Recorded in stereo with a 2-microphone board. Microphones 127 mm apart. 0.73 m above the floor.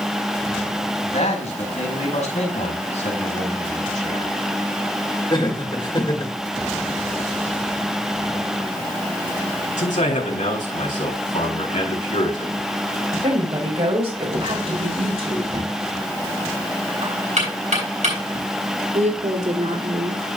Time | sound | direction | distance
1.0 | a man speaking | 70° left (ahead or behind) | 5 m
5.3 | laughter | 40° left (ahead or behind) | 3 m
9.8 | a man speaking | 80° left | 4.5 m
13.1 | a woman speaking | 50° right (ahead or behind) | 4 m
15.5 | knocking | 70° right (ahead or behind) | 3.5 m
18.9 | a woman speaking | 70° right (ahead or behind) | 2.5 m